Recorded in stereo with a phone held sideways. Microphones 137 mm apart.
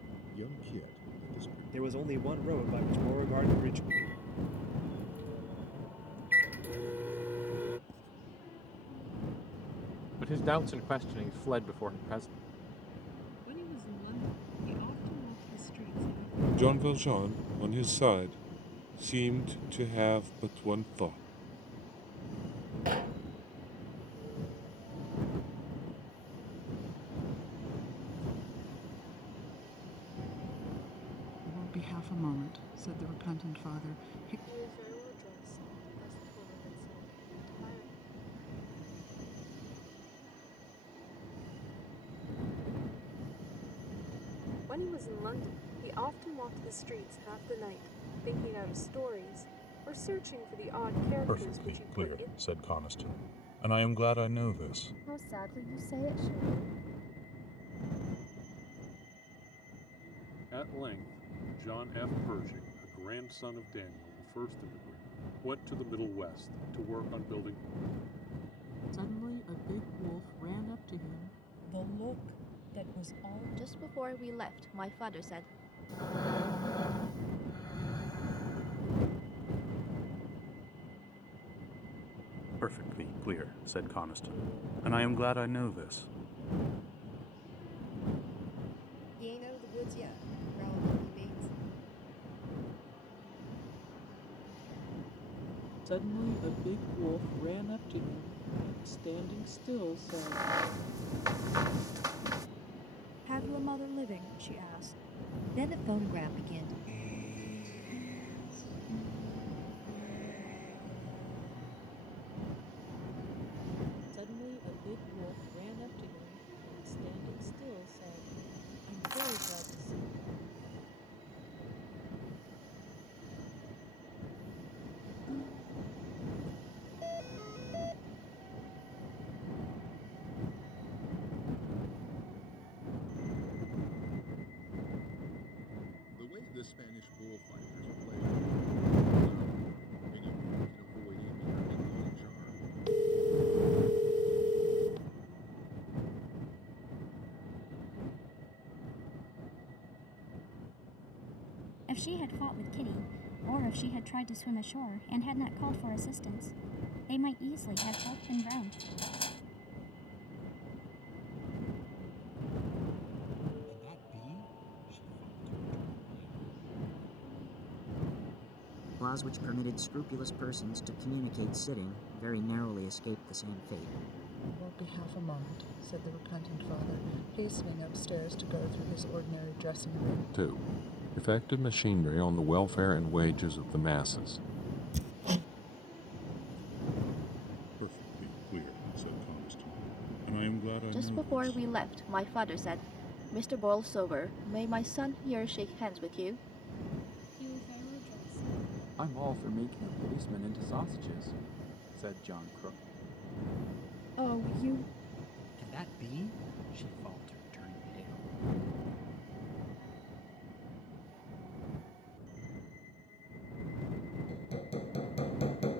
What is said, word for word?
Young Piet at this point. There was only one road by which Beauregard could reach me. But his doubts and questioning fled before him present. When he was in London, he often walked the streets. Jean Valjean, on his side, seemed to have but one thought. It won't be half a moment, said the repentant father. He When he was in London, he often walked the streets half the night, thinking out his stories, or searching for the odd characters Perfectly which he clear, put in. Said Coniston, and I am glad I know this. How sadly you say it, Sherlock. At length, John F. Pershing, a grandson of Daniel, the first immigrant, went to the Middle West to work on building. Suddenly, a big wolf ran up to him. The look that was all... Just before we left, my father said... Perfectly clear, said Coniston, and I am glad I know this. He ain't out of the woods yet, growled Billy Bates. Suddenly, a big wolf ran up to him, standing still, said... Have you a mother living? She asked. Then the phonograph began to... Suddenly, a big wolf ran up to him and, standing still, said, I'm very glad to see you. The Spanish bullfighters played in avoiding turning If she had fought with Kitty, or if she had tried to swim ashore and had not called for assistance, they might easily have both been drowned. Laws which permitted scrupulous persons to communicate sitting very narrowly escaped the same fate. It won't be half a moment, said the repentant father, hastening upstairs to go through his ordinary dressing room. two. Effective machinery on the welfare and wages of the masses. Perfectly clear, said Coniston, and I am glad I Just before this. we left, my father said, Mister Borlsover, may my son here shake hands with you? I'm all for making a policeman into sausages, said John Crook. Oh, you... Can that be? She faltered, turning pale.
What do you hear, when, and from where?
0.3 s a man speaking: 50° left (ahead or behind); by 1.6 s 55° left (ahead or behind)
1.7 s a man speaking: 70° right (ahead or behind)
3.9 s a microwave: 15° right (ahead or behind)
7.9 s writing: 20° right (ahead or behind)
10.2 s a man speaking: centre (ahead or behind)
13.5 s a woman speaking: 85° left
16.6 s a man speaking: 65° right (ahead or behind)
22.9 s knocking: 85° right
31.5 s a woman speaking: 5° right (ahead or behind)
34.5 s a woman speaking: 30° left (ahead or behind)
44.7 s a woman speaking: 20° right (ahead or behind)
51.3 s a man speaking: 50° left (ahead or behind)
55.1 s a woman speaking: 30° left (ahead or behind)
60.5 s a man speaking: 30° left (ahead or behind)
68.9 s a woman speaking: 30° left (ahead or behind)
71.7 s a woman speaking: 70° left (ahead or behind)
73.6 s a woman speaking: 5° right (ahead or behind)
75.9 s breathing: 30° left (ahead or behind)
82.6 s a man speaking: 15° left (ahead or behind)
89.2 s a woman speaking: 65° left (ahead or behind)
95.9 s a woman speaking: 45° left (ahead or behind)
100.1 s a crack: 25° right (ahead or behind)
103.3 s a woman speaking: 60° right (ahead or behind)
105.6 s a woman speaking: 75° right (ahead or behind)
106.9 s a guitar: 75° left (ahead or behind)
114.1 s a woman speaking: 50° right (ahead or behind)
119.0 s a dropped coin: 25° right (ahead or behind)
125.3 s hammering: 35° left (ahead or behind)
127.0 s a doorbell: 20° right (ahead or behind)
136.2 s a man speaking: 40° left (ahead or behind)
142.9 s a phone ringing: 65° right (ahead or behind)
151.9 s a woman speaking: 65° left (ahead or behind)
157.8 s a cupboard door: 40° left (ahead or behind)
163.7 s a man speaking: 50° left (ahead or behind)
169.0 s a man speaking: 25° left (ahead or behind)
174.5 s a woman speaking: 35° left (ahead or behind)
180.3 s a man speaking: 35° left (ahead or behind)
184.9 s hammering: 55° right (ahead or behind)
187.8 s a man speaking: 65° left (ahead or behind)
190.9 s a woman speaking: 10° right (ahead or behind)
197.4 s a woman speaking: 45° left (ahead or behind)
199.0 s a man speaking: 35° right (ahead or behind)
204.2 s a woman speaking: 75° left (ahead or behind)
205.6 s a man speaking: 5° left (ahead or behind)
214.3 s hammering: 45° left (ahead or behind)